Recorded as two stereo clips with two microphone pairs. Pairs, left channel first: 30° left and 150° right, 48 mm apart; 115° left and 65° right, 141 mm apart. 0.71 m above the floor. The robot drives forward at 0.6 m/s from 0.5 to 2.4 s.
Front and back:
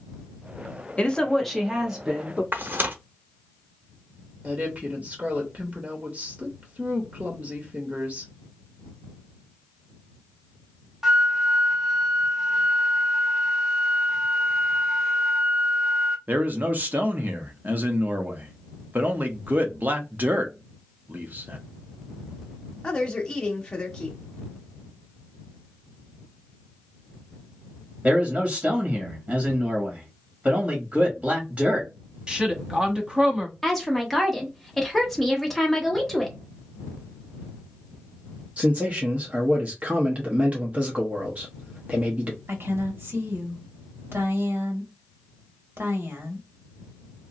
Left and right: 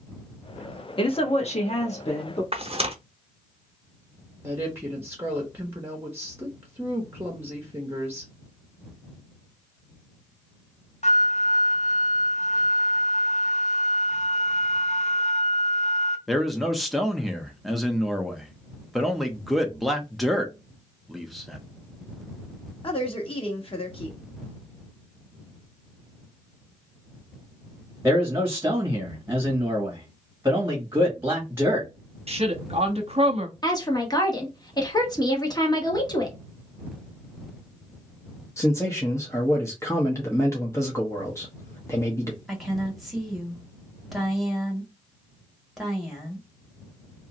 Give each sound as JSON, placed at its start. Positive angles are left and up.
{"t": 1.0, "sound": "a woman speaking", "azimuth_deg": 80, "distance_m": 0.7}
{"t": 2.5, "sound": "tearing paper", "azimuth_deg": -110, "distance_m": 0.6}
{"t": 4.4, "sound": "a woman speaking", "azimuth_deg": -130, "distance_m": 1.0}
{"t": 11.0, "sound": "a flute", "azimuth_deg": 130, "distance_m": 0.6}
{"t": 16.3, "sound": "a man speaking", "azimuth_deg": -155, "distance_m": 0.7}
{"t": 22.8, "sound": "a woman speaking", "azimuth_deg": 90, "distance_m": 1.0}
{"t": 28.0, "sound": "a man speaking", "azimuth_deg": -120, "distance_m": 1.3}
{"t": 32.3, "sound": "a woman speaking", "azimuth_deg": -85, "distance_m": 0.9}
{"t": 33.6, "sound": "a woman speaking", "azimuth_deg": 105, "distance_m": 1.0}
{"t": 38.6, "sound": "a man speaking", "azimuth_deg": 170, "distance_m": 0.9}
{"t": 42.5, "sound": "a woman speaking", "azimuth_deg": -155, "distance_m": 1.6}